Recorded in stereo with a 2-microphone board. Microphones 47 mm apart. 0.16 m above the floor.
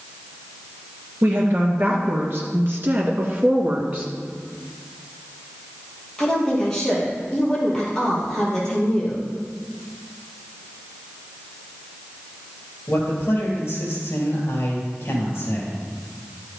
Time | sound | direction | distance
1.2 | a woman speaking | 45° right (ahead or behind) | 2.5 m
6.2 | a woman speaking | 10° left (ahead or behind) | 4 m
12.9 | a man speaking | 50° left (ahead or behind) | 4 m